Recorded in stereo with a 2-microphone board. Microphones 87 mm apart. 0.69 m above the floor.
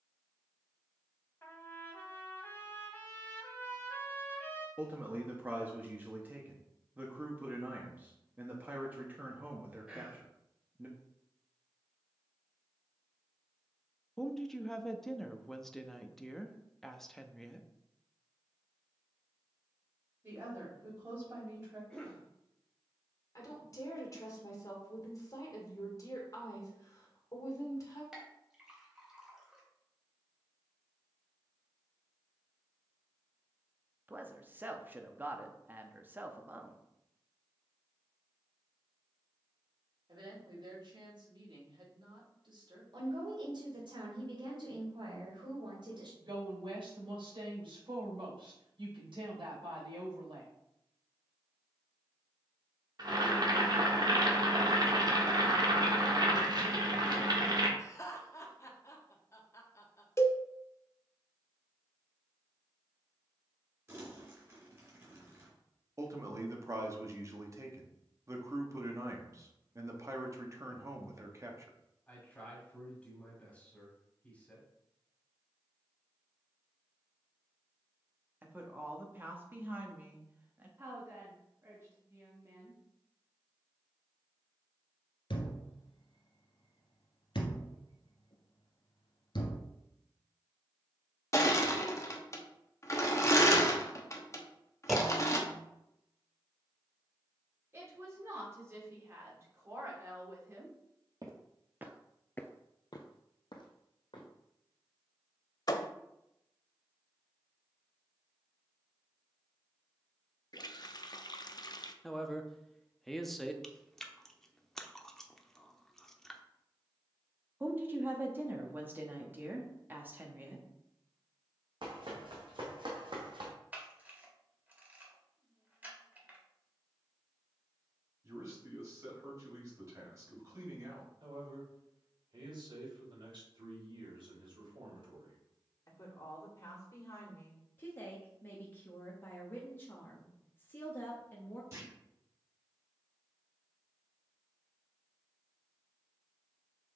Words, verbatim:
Ultimately, the prize was usually taken. The crew put in irons, and the pirates returned home with their capture. No- Whom did you have at dinner Wednesday night, dear? Asked Henriette. Ultimately, the prize was usually taken. The crew put in irons, and the pirates returned home with their capture. I put all the past behind me and "How then?" urged the young man. It was not as if he had Coronel with him. However, he is safe. Whom did you have at dinner Wednesday night, dear? Asked Henriette. However, he is safe for the next three years in his reformatory. I put all the past behind me. Toothache may be cured by a written charm, sealed up and more.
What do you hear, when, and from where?
1.4 s a trumpet: 25° left (ahead or behind), 1.3 m
4.8 s a man speaking: 20° right (ahead or behind), 0.9 m
9.9 s whispering: 10° right (ahead or behind), 2.5 m
14.2 s a woman speaking: 5° left (ahead or behind), 0.6 m
20.2 s a woman speaking: 40° right (ahead or behind), 3.5 m
21.9 s a cough: 10° left (ahead or behind), 1.0 m
23.4 s a woman speaking: 40° left (ahead or behind), 2 m
28.1 s a clink: 10° right (ahead or behind), 2 m
34.1 s a man speaking: 20° right (ahead or behind), 0.7 m
40.1 s a woman speaking: 65° right (ahead or behind), 2.5 m
42.9 s a woman speaking: 65° right (ahead or behind), 2 m
46.2 s a woman speaking: 70° right (ahead or behind), 3.5 m
53.0 s boiling: 55° right (ahead or behind), 1.3 m
57.8 s laughter: 35° left (ahead or behind), 1.3 m
60.2 s a cowbell: 30° left (ahead or behind), 0.7 m
63.9 s crumpling: 30° right (ahead or behind), 3 m
66.0 s a man speaking: 35° right (ahead or behind), 1.1 m
72.1 s a man speaking: 15° left (ahead or behind), 2.5 m
78.4 s a woman speaking: 25° right (ahead or behind), 1.3 m
80.8 s a woman speaking: 30° right (ahead or behind), 1.3 m
85.3 s a thud: 65° left (ahead or behind), 1.4 m
91.3 s crushing: 35° left (ahead or behind), 1.0 m
94.9 s a clunk: centre (ahead or behind), 0.8 m
97.7 s a woman speaking: 30° right (ahead or behind), 2 m
101.2 s footsteps: 45° right (ahead or behind), 1.3 m; by 104.3 s 65° left (ahead or behind), 2 m
105.7 s a thud: 50° left (ahead or behind), 0.6 m
110.5 s a running tap: 50° left (ahead or behind), 0.5 m
112.0 s a man speaking: centre (ahead or behind), 0.7 m
113.6 s chewing: 5° left (ahead or behind), 0.7 m
117.6 s a woman speaking: 25° right (ahead or behind), 1.2 m
121.8 s running footsteps: 65° right (ahead or behind), 2.5 m; by 123.5 s 70° right (ahead or behind), 1.7 m
123.7 s a camera shutter: 20° right (ahead or behind), 1.6 m
128.2 s a man speaking: 40° right (ahead or behind), 3 m
131.2 s a man speaking: 65° right (ahead or behind), 3.5 m
135.9 s a woman speaking: 40° left (ahead or behind), 2 m
137.8 s a woman speaking: 25° left (ahead or behind), 1.1 m
141.7 s a clunk: 35° right (ahead or behind), 3 m